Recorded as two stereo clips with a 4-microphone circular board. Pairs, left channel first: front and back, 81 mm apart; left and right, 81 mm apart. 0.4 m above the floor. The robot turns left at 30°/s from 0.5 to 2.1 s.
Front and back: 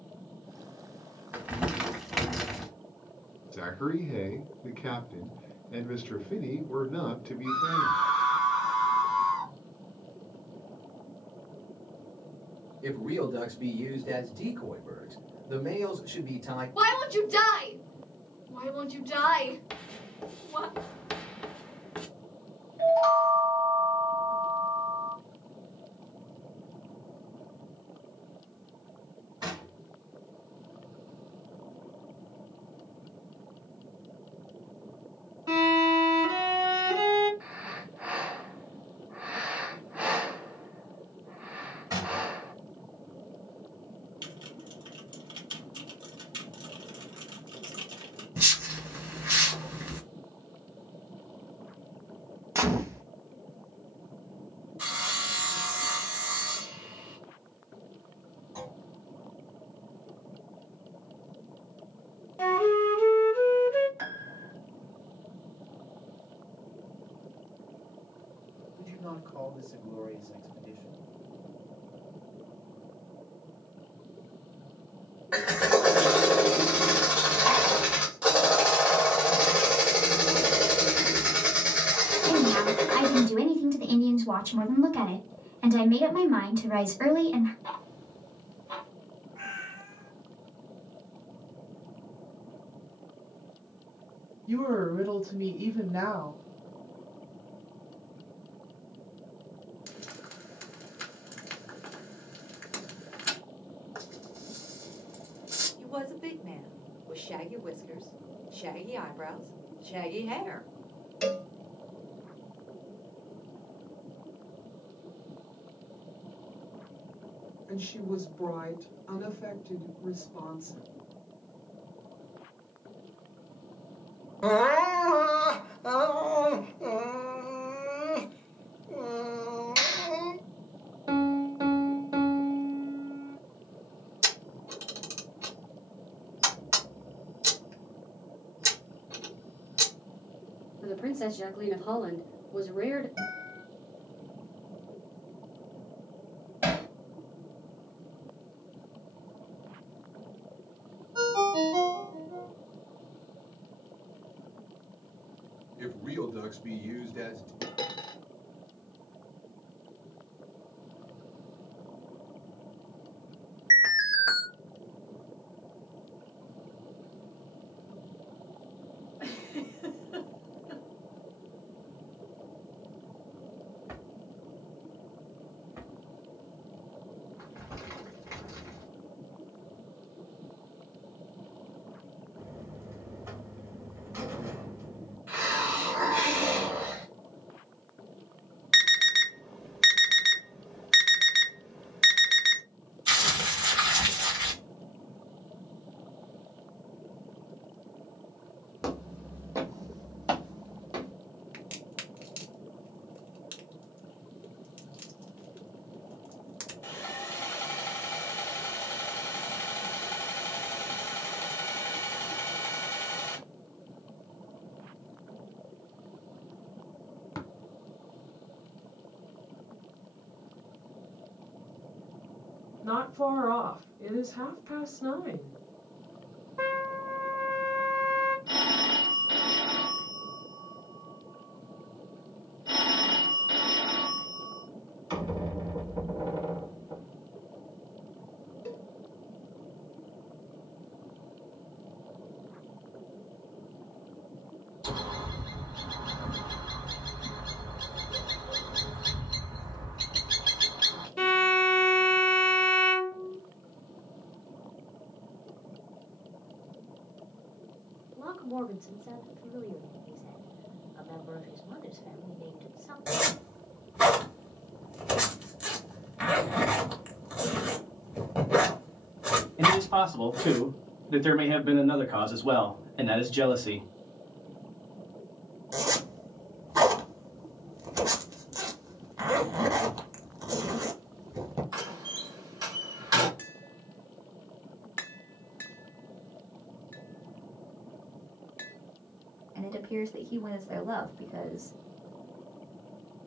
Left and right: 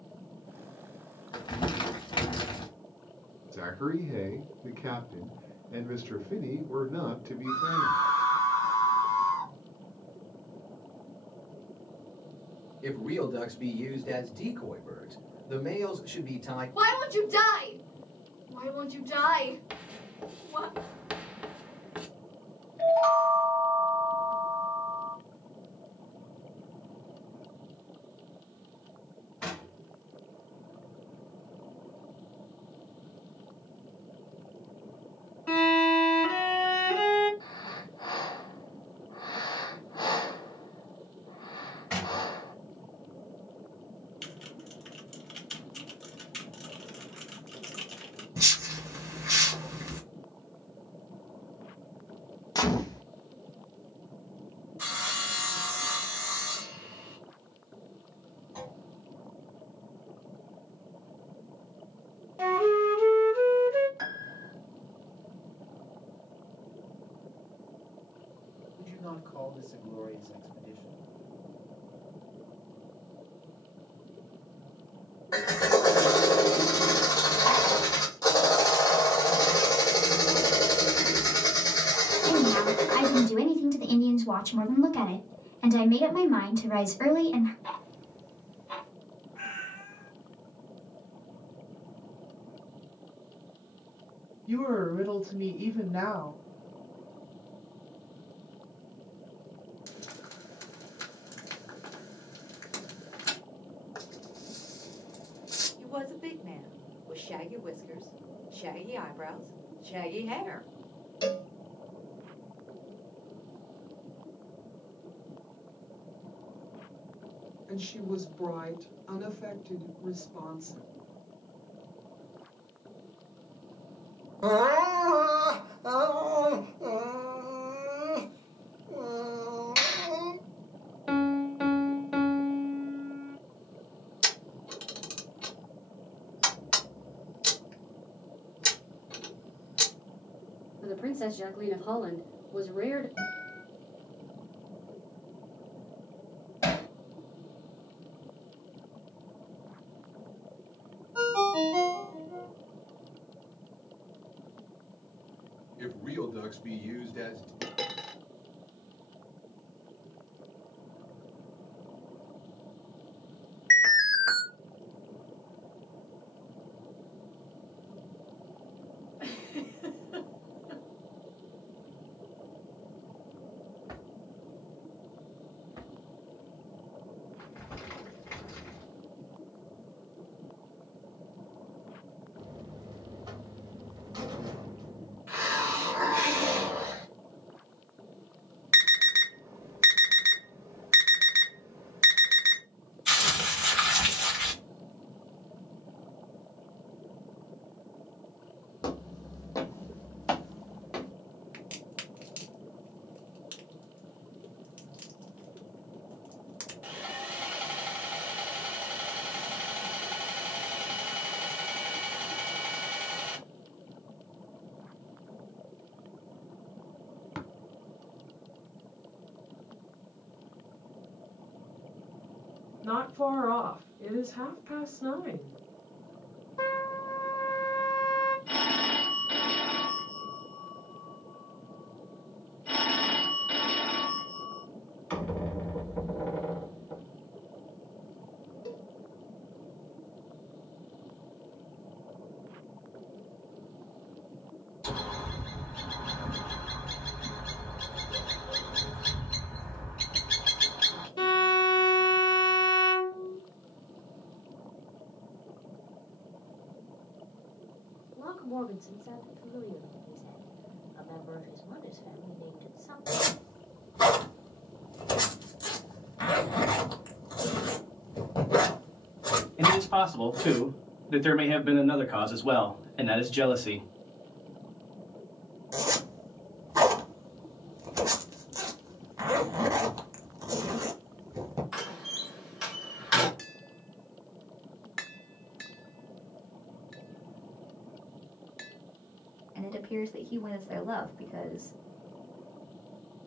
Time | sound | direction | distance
1.3 | crumpling | 115° left | 0.8 m
3.5 | a man speaking | 70° right | 0.9 m
7.5 | a scream | 95° left | 1.1 m
12.8 | a man speaking | 165° left | 1.2 m
16.8 | a shout | 70° left | 1.2 m
19.7 | writing | 55° right | 0.5 m
22.8 | a chime | 150° right | 2 m
29.4 | knocking | 170° left | 1.8 m
35.5 | a violin | 160° left | 1.8 m
37.4 | breathing | 105° left | 0.6 m
41.9 | knocking | 165° left | 2.0 m
44.2 | typing on a keyboard | 175° left | 1.0 m
48.4 | a whoosh | 130° right | 1.1 m
52.5 | a gunshot | 125° left | 0.6 m
54.8 | sawing | 135° right | 1.6 m
58.5 | a clunk | 150° right | 1.9 m
62.4 | a flute | 45° right | 0.6 m
64.0 | a piano | 130° right | 1.0 m
68.8 | a man speaking | 155° left | 1.3 m
75.3 | a drill | 110° left | 1.1 m
82.3 | a woman speaking | 130° left | 1.6 m
87.6 | ticking | 170° right | 2 m
89.3 | a cat meowing | 160° left | 1.4 m
94.5 | a woman speaking | 145° right | 2 m
99.9 | frying | 70° left | 1.7 m
104.0 | a rattle | 130° left | 1.3 m
105.8 | a woman speaking | 135° right | 0.9 m
111.2 | a cowbell | 85° left | 1.3 m
117.7 | a woman speaking | 20° left | 1.3 m
124.4 | crying | 80° right | 0.5 m
129.8 | a clap | 175° left | 2.5 m
131.1 | a piano | 175° right | 0.7 m
134.2 | a camera shutter | 160° left | 1.0 m
140.8 | a woman speaking | 60° left | 0.9 m
143.2 | a guitar | 155° left | 1.9 m
146.6 | hammering | 130° left | 1.6 m
151.2 | a ringtone | 165° right | 0.8 m
155.8 | a man speaking | 160° left | 1.3 m
157.6 | a dropped coin | straight ahead | 0.5 m
163.7 | an alarm | 165° left | 1.7 m
169.2 | a giggle | 45° left | 1.0 m
173.9 | a drawer | 130° right | 0.7 m
177.4 | crumpling | 145° left | 1.8 m
182.4 | a buzzer | 125° right | 0.7 m
185.3 | a hiss | 135° right | 1.0 m
188.7 | an alarm | 95° right | 0.6 m
193.1 | crumpling | 175° right | 1.6 m
198.8 | footsteps | 90° left | 0.9 m
201.5 | a crack | 140° right | 1.0 m
206.8 | sawing | 35° right | 0.7 m
217.3 | tapping | 5° right | 1.0 m
222.8 | a woman speaking | 145° right | 1.8 m
226.6 | a trumpet | 125° left | 0.8 m
228.5 | a phone ringing | 165° left | 2 m
235.1 | a squeak | 165° left | 1.5 m
238.7 | a cowbell | 60° left | 0.5 m
244.8 | a bird | 165° left | 2 m
251.2 | a violin | 80° left | 0.6 m
258.2 | a woman speaking | 110° left | 1.3 m
263.1 | a zipper | 100° left | 1.2 m
269.6 | a man speaking | straight behind | 2 m
275.7 | a zipper | 135° right | 0.7 m
281.7 | a door slam | 175° right | 1.4 m
283.4 | tapping | 10° left | 0.8 m
289.6 | a woman speaking | 145° right | 1.4 m